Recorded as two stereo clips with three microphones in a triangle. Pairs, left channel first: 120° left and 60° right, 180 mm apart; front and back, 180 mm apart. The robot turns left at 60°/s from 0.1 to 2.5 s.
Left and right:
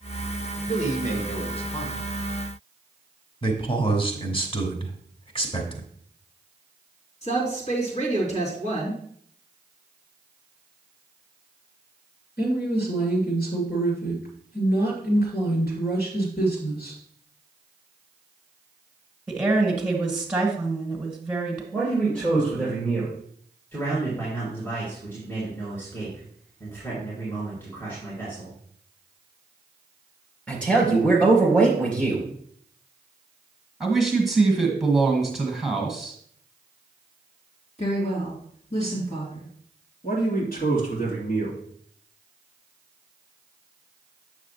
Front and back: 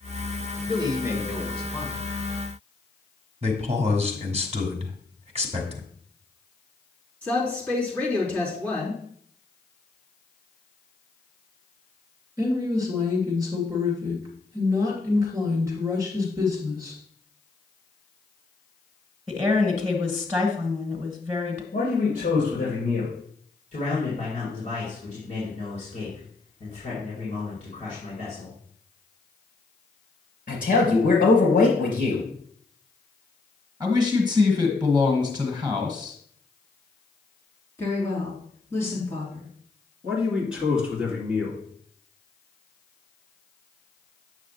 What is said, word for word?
Billy made no response. They paused and stood, expectant. Subspace radio test one. Henry was lank and soporific, and not inclined to rush his business. The air in the cave was stifling, and it was very dark. Why do you eat toast with every meal? Surrounded by mountains of ice which admitted no escape, and threatened every moment to crush my vessel. I tell you, we're overweight with you. I wish you'd see if it belongs to the house. Very well. Listen, Father. Why do you eat toast with every meal?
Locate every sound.
0.7 s a man speaking: 135° left, 1.2 m; by 2.0 s 60° left, 1.2 m
3.4 s a man speaking: 160° left, 1.2 m
7.2 s a woman speaking: 80° left, 3 m
12.4 s a woman speaking: 110° left, 2.5 m
19.3 s a woman speaking: 125° right, 1.4 m
21.7 s a man speaking: 35° left, 3.5 m
23.7 s a man speaking: 45° left, 3 m
30.5 s a man speaking: 35° left, 3 m
33.8 s a man speaking: 145° right, 1.6 m
37.8 s a woman speaking: 75° left, 3 m
40.0 s a man speaking: 95° left, 2 m